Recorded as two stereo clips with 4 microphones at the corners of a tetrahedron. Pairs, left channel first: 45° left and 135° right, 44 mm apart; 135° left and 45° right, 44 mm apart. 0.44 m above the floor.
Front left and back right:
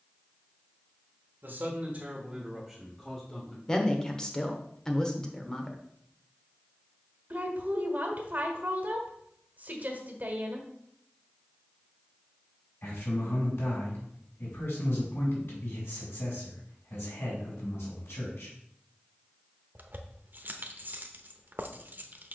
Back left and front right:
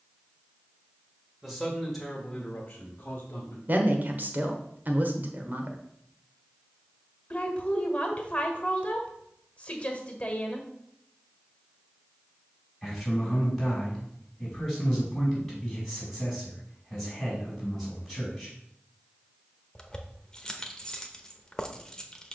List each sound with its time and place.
1.4 s a man speaking: 125° right, 1.5 m; by 3.6 s 95° left, 1.7 m
3.7 s a woman speaking: 25° right, 1.0 m
7.3 s a woman speaking: 170° right, 1.4 m
12.8 s a man speaking: 55° left, 4 m
19.8 s keys jangling: 155° right, 0.7 m